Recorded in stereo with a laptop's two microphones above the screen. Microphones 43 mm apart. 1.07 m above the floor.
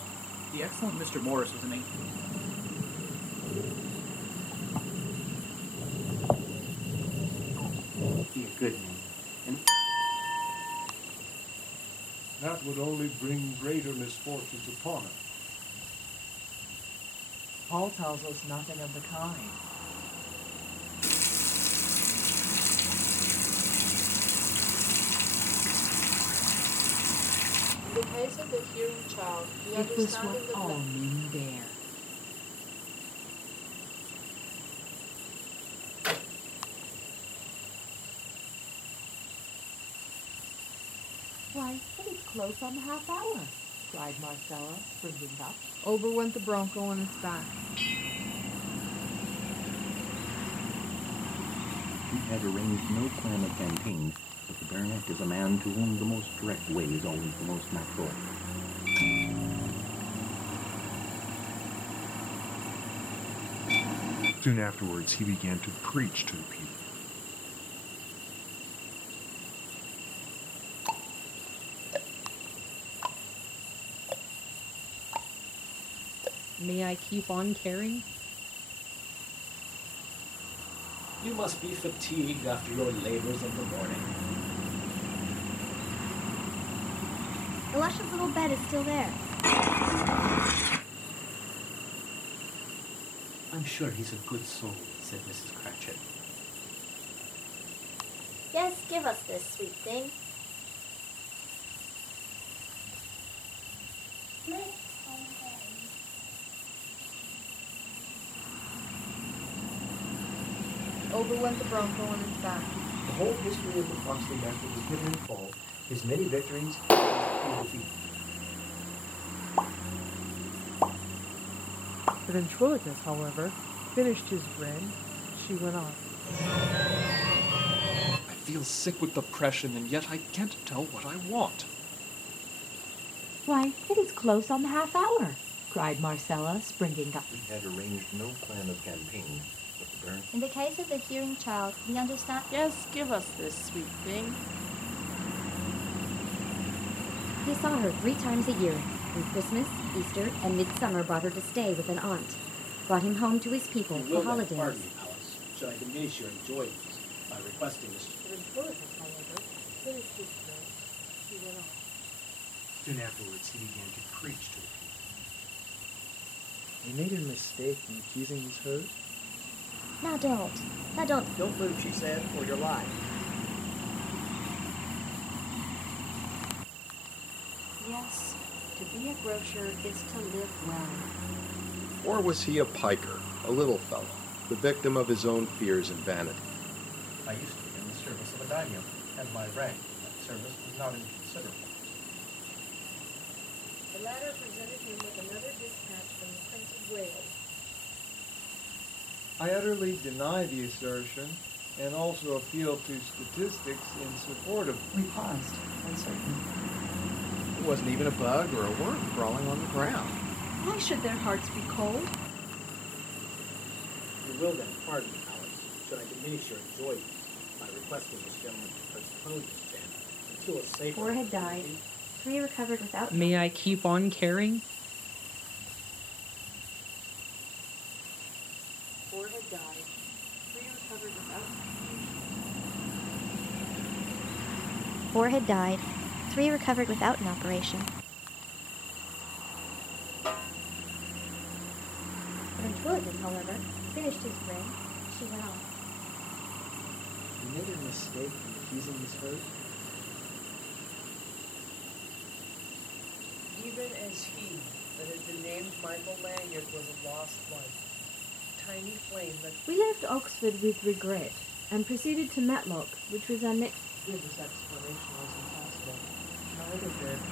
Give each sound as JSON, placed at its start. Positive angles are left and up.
{"t": 0.5, "sound": "a man speaking", "side_deg": -65, "distance_m": 1.1}
{"t": 1.9, "sound": "breathing", "side_deg": 45, "distance_m": 0.6}
{"t": 8.3, "sound": "a man speaking", "side_deg": 60, "distance_m": 1.8}
{"t": 9.7, "sound": "a clink", "side_deg": -5, "distance_m": 1.1}
{"t": 12.4, "sound": "a man speaking", "side_deg": 5, "distance_m": 3.0}
{"t": 17.7, "sound": "a woman speaking", "side_deg": 50, "distance_m": 1.3}
{"t": 21.0, "sound": "a running tap", "side_deg": 80, "distance_m": 0.9}
{"t": 27.9, "sound": "a woman speaking", "side_deg": -30, "distance_m": 3.5}
{"t": 29.8, "sound": "a woman speaking", "side_deg": 20, "distance_m": 1.4}
{"t": 36.0, "sound": "a clap", "side_deg": -40, "distance_m": 4.0}
{"t": 41.5, "sound": "a woman speaking", "side_deg": -60, "distance_m": 1.2}
{"t": 45.8, "sound": "a woman speaking", "side_deg": 15, "distance_m": 0.6}
{"t": 47.8, "sound": "a bell", "side_deg": 15, "distance_m": 1.1}
{"t": 52.1, "sound": "a man speaking", "side_deg": 45, "distance_m": 1.1}
{"t": 58.9, "sound": "a microwave", "side_deg": 5, "distance_m": 1.7}
{"t": 64.4, "sound": "a man speaking", "side_deg": 35, "distance_m": 0.6}
{"t": 70.8, "sound": "ticking", "side_deg": -30, "distance_m": 0.5}
{"t": 76.6, "sound": "a woman speaking", "side_deg": 5, "distance_m": 0.5}
{"t": 81.2, "sound": "a man speaking", "side_deg": 5, "distance_m": 3.0}
{"t": 87.7, "sound": "a woman speaking", "side_deg": -20, "distance_m": 1.6}
{"t": 89.4, "sound": "a whoosh", "side_deg": 70, "distance_m": 1.9}
{"t": 93.5, "sound": "a man speaking", "side_deg": 10, "distance_m": 2.5}
{"t": 98.5, "sound": "a woman speaking", "side_deg": -75, "distance_m": 4.0}
{"t": 104.5, "sound": "a child speaking", "side_deg": -65, "distance_m": 5.0}
{"t": 111.1, "sound": "a woman speaking", "side_deg": -30, "distance_m": 4.0}
{"t": 113.0, "sound": "a man speaking", "side_deg": -5, "distance_m": 3.5}
{"t": 116.9, "sound": "a clap", "side_deg": 35, "distance_m": 0.7}
{"t": 119.6, "sound": "a pop", "side_deg": 30, "distance_m": 1.2}
{"t": 122.3, "sound": "a woman speaking", "side_deg": -50, "distance_m": 0.7}
{"t": 126.2, "sound": "a phone ringing", "side_deg": -65, "distance_m": 3.5}
{"t": 128.3, "sound": "a man speaking", "side_deg": 5, "distance_m": 1.2}
{"t": 133.5, "sound": "a woman speaking", "side_deg": -5, "distance_m": 0.9}
{"t": 137.3, "sound": "a man speaking", "side_deg": -70, "distance_m": 4.5}
{"t": 140.3, "sound": "a woman speaking", "side_deg": -30, "distance_m": 1.4}
{"t": 142.5, "sound": "a woman speaking", "side_deg": 5, "distance_m": 1.3}
{"t": 147.5, "sound": "a woman speaking", "side_deg": -15, "distance_m": 0.9}
{"t": 153.9, "sound": "a man speaking", "side_deg": -15, "distance_m": 3.0}
{"t": 158.2, "sound": "a woman speaking", "side_deg": -60, "distance_m": 3.5}
{"t": 162.8, "sound": "a man speaking", "side_deg": 30, "distance_m": 2.5}
{"t": 166.8, "sound": "a man speaking", "side_deg": -60, "distance_m": 1.6}
{"t": 170.0, "sound": "a woman speaking", "side_deg": -5, "distance_m": 0.7}
{"t": 171.4, "sound": "a man speaking", "side_deg": 85, "distance_m": 1.4}
{"t": 177.8, "sound": "a woman speaking", "side_deg": -40, "distance_m": 3.0}
{"t": 182.0, "sound": "a man speaking", "side_deg": -10, "distance_m": 0.7}
{"t": 187.3, "sound": "a man speaking", "side_deg": -65, "distance_m": 5.0}
{"t": 193.9, "sound": "a woman speaking", "side_deg": -65, "distance_m": 4.0}
{"t": 199.4, "sound": "a man speaking", "side_deg": 35, "distance_m": 2.0}
{"t": 204.9, "sound": "a woman speaking", "side_deg": -15, "distance_m": 2.5}
{"t": 207.6, "sound": "a man speaking", "side_deg": 25, "distance_m": 1.2}
{"t": 210.6, "sound": "a woman speaking", "side_deg": -20, "distance_m": 1.2}
{"t": 214.2, "sound": "a man speaking", "side_deg": 65, "distance_m": 1.7}
{"t": 221.0, "sound": "a woman speaking", "side_deg": -50, "distance_m": 2.0}
{"t": 223.1, "sound": "a woman speaking", "side_deg": -30, "distance_m": 0.9}
{"t": 229.1, "sound": "a woman speaking", "side_deg": -65, "distance_m": 4.5}
{"t": 235.1, "sound": "a woman speaking", "side_deg": -15, "distance_m": 0.5}
{"t": 240.2, "sound": "a snare drum", "side_deg": 20, "distance_m": 2.5}
{"t": 242.6, "sound": "a woman speaking", "side_deg": 35, "distance_m": 1.8}
{"t": 247.4, "sound": "a man speaking", "side_deg": -80, "distance_m": 3.0}
{"t": 253.6, "sound": "a woman speaking", "side_deg": -25, "distance_m": 3.5}
{"t": 259.7, "sound": "a woman speaking", "side_deg": -55, "distance_m": 1.1}
{"t": 264.0, "sound": "a woman speaking", "side_deg": -80, "distance_m": 3.0}